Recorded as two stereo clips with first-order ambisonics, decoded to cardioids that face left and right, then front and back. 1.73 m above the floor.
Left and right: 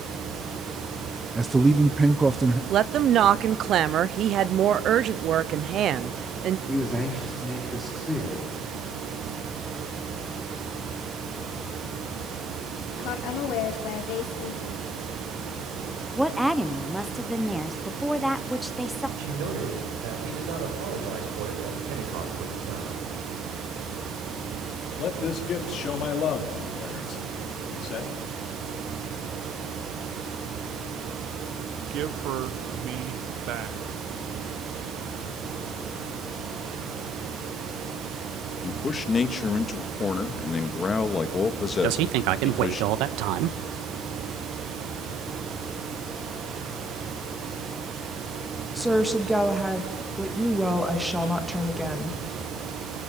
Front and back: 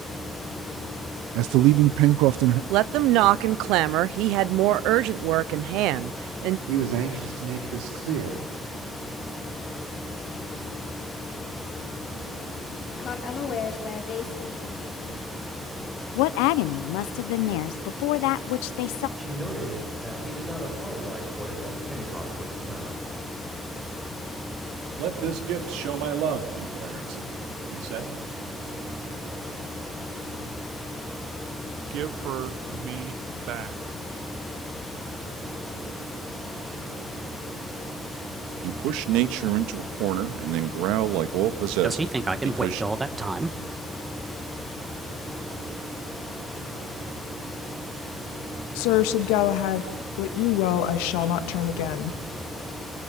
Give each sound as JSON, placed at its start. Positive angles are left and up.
{"t": 1.4, "sound": "a man speaking", "azimuth_deg": -165, "distance_m": 0.8}
{"t": 2.7, "sound": "a woman speaking", "azimuth_deg": -145, "distance_m": 0.8}
{"t": 6.7, "sound": "a man speaking", "azimuth_deg": -175, "distance_m": 4.0}
{"t": 13.0, "sound": "a woman speaking", "azimuth_deg": 55, "distance_m": 4.5}
{"t": 16.1, "sound": "a woman speaking", "azimuth_deg": -5, "distance_m": 1.2}
{"t": 19.2, "sound": "a man speaking", "azimuth_deg": -90, "distance_m": 7.5}
{"t": 25.0, "sound": "a man speaking", "azimuth_deg": 145, "distance_m": 4.5}
{"t": 31.9, "sound": "a man speaking", "azimuth_deg": -135, "distance_m": 1.4}
{"t": 38.6, "sound": "a man speaking", "azimuth_deg": 160, "distance_m": 1.8}
{"t": 41.8, "sound": "a man speaking", "azimuth_deg": -100, "distance_m": 1.3}
{"t": 48.8, "sound": "a woman speaking", "azimuth_deg": -5, "distance_m": 3.0}